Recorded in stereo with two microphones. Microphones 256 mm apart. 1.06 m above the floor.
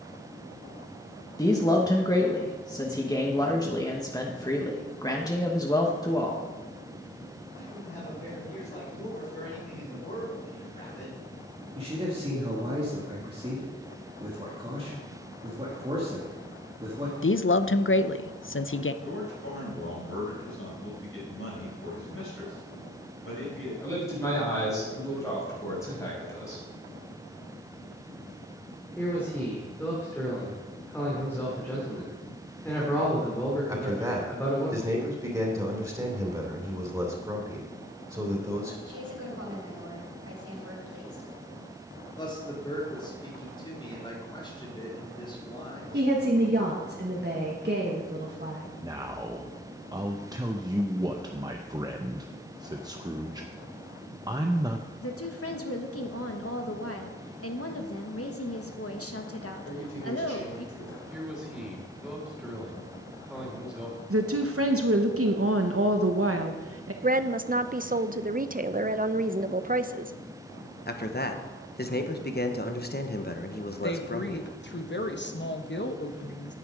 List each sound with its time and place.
1.4 s a man speaking: 15° left (ahead or behind), 1.2 m
7.6 s a man speaking: 30° left (ahead or behind), 5.5 m
11.8 s a man speaking: 25° right (ahead or behind), 2 m
17.2 s a man speaking: 55° left (ahead or behind), 0.5 m
19.0 s a man speaking: 65° left (ahead or behind), 5.5 m
23.8 s a man speaking: 15° left (ahead or behind), 5.5 m
29.0 s a man speaking: 10° left (ahead or behind), 2.5 m
33.7 s a man speaking: 15° right (ahead or behind), 2.5 m
38.9 s a woman speaking: 85° right, 3.5 m
42.2 s a man speaking: 20° left (ahead or behind), 3 m
45.9 s a woman speaking: 45° right (ahead or behind), 1.4 m
48.8 s a man speaking: 15° right (ahead or behind), 0.6 m
55.0 s a woman speaking: 70° left (ahead or behind), 1.3 m
59.6 s a man speaking: 85° left, 4.5 m
61.1 s a man speaking: 5° right (ahead or behind), 2.5 m
64.1 s a woman speaking: 65° right (ahead or behind), 0.9 m
67.0 s a woman speaking: 35° right (ahead or behind), 0.5 m
70.9 s a man speaking: 40° left (ahead or behind), 1.0 m
73.8 s a woman speaking: 50° left (ahead or behind), 1.1 m